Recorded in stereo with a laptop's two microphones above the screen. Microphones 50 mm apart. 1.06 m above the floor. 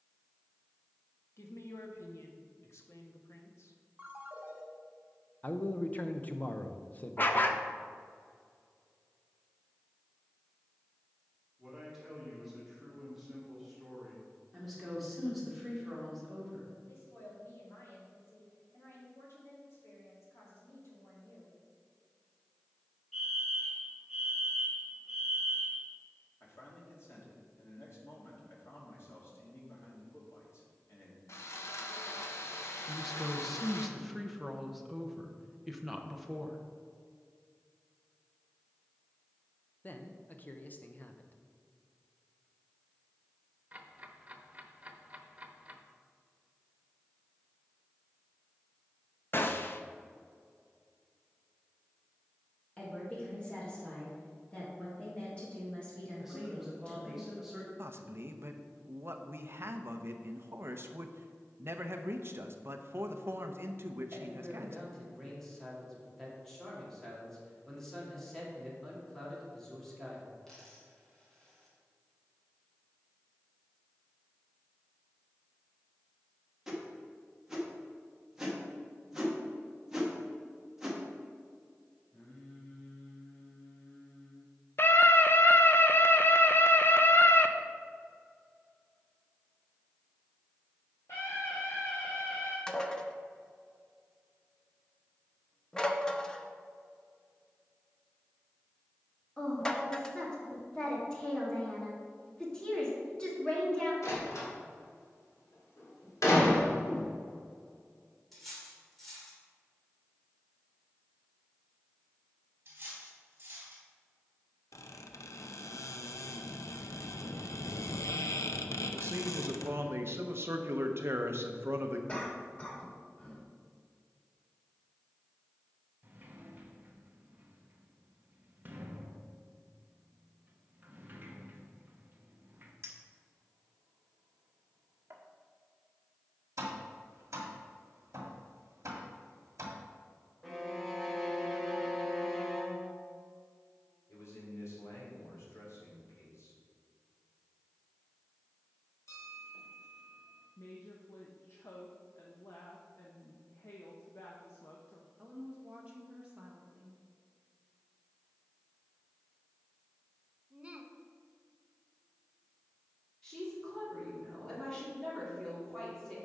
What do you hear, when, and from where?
1.4 s a woman speaking: 65° left (ahead or behind), 1.3 m
4.0 s a ringtone: 30° right (ahead or behind), 0.9 m
5.4 s a man speaking: 30° left (ahead or behind), 0.5 m
7.2 s a dog barking: 40° left (ahead or behind), 0.7 m
11.6 s a man speaking: 5° right (ahead or behind), 2 m
14.5 s a woman speaking: 5° right (ahead or behind), 2.5 m
16.9 s a woman speaking: 55° left (ahead or behind), 2.5 m
23.1 s a fire alarm: centre (ahead or behind), 1.7 m
26.4 s a man speaking: 60° left (ahead or behind), 2.5 m
31.3 s sawing: 65° left (ahead or behind), 0.8 m
32.9 s a woman speaking: 5° right (ahead or behind), 0.8 m
39.8 s a man speaking: 35° left (ahead or behind), 0.5 m
43.7 s ticking: 25° right (ahead or behind), 0.9 m
49.3 s a gunshot: 45° left (ahead or behind), 0.6 m
52.8 s a woman speaking: 20° left (ahead or behind), 1.7 m
56.2 s a man speaking: 10° right (ahead or behind), 0.9 m
57.8 s a man speaking: 50° right (ahead or behind), 0.6 m
64.1 s a man speaking: 5° left (ahead or behind), 2 m
70.5 s a dropped coin: 10° left (ahead or behind), 2.5 m
76.7 s a whoosh: 10° right (ahead or behind), 1.2 m
82.1 s singing: 25° left (ahead or behind), 1.5 m
84.8 s a scream: 50° left (ahead or behind), 0.6 m
91.1 s a scream: 70° left (ahead or behind), 2 m
92.7 s dishes clattering: 15° left (ahead or behind), 0.8 m
99.4 s a woman speaking: 15° left (ahead or behind), 1.7 m
104.0 s a door slam: 85° left, 2 m
108.3 s cutlery clinking: 5° left (ahead or behind), 2 m
112.7 s cutlery clinking: 45° right (ahead or behind), 3.5 m
114.7 s a squeak: 80° left, 0.6 m
118.9 s a man speaking: 55° right (ahead or behind), 0.7 m
122.1 s a cough: 30° left (ahead or behind), 3 m
126.0 s a sliding door: 40° right (ahead or behind), 0.9 m
132.8 s a clink: 55° right (ahead or behind), 1.2 m
136.6 s tapping: 70° right (ahead or behind), 1.5 m
140.4 s a violin: centre (ahead or behind), 0.8 m
144.1 s a man speaking: 70° left (ahead or behind), 2.5 m
149.1 s a bell: 70° left (ahead or behind), 3 m
150.6 s a woman speaking: 65° left (ahead or behind), 1.0 m
155.2 s a woman speaking: 25° right (ahead or behind), 1.3 m
160.5 s a woman speaking: 25° right (ahead or behind), 0.8 m
163.2 s a woman speaking: 10° left (ahead or behind), 3 m